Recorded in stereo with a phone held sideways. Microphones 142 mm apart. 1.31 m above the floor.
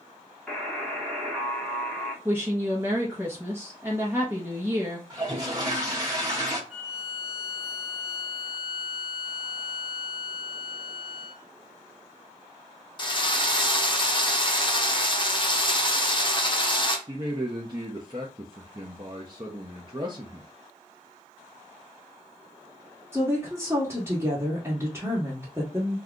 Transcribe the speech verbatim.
Wishing you a Merry Christmas and a Happy New Year. He made it indeed effective for him by suddenly addressing him. So they consulted together and determined that the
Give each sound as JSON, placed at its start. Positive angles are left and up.
{"t": 0.5, "sound": "a buzzer", "side_deg": 5, "distance_m": 1.1}
{"t": 2.2, "sound": "a woman speaking", "side_deg": -15, "distance_m": 0.7}
{"t": 5.1, "sound": "a toilet flushing", "side_deg": -25, "distance_m": 1.2}
{"t": 6.7, "sound": "a violin", "side_deg": -5, "distance_m": 1.2}
{"t": 13.0, "sound": "a drill", "side_deg": 35, "distance_m": 0.7}
{"t": 17.1, "sound": "a man speaking", "side_deg": -35, "distance_m": 0.7}
{"t": 23.1, "sound": "a woman speaking", "side_deg": -15, "distance_m": 0.9}